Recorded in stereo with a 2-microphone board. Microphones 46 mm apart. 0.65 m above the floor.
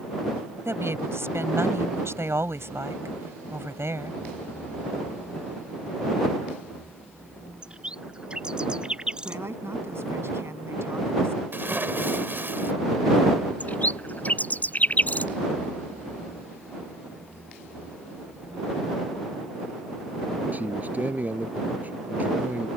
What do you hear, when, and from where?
0.7 s a woman speaking: 80° right
7.6 s a bird: 20° right (ahead or behind)
9.2 s a woman speaking: 70° right (ahead or behind)
11.5 s a splash: 55° right (ahead or behind)
13.6 s a bird: 35° left (ahead or behind)
20.5 s a man speaking: 40° right (ahead or behind)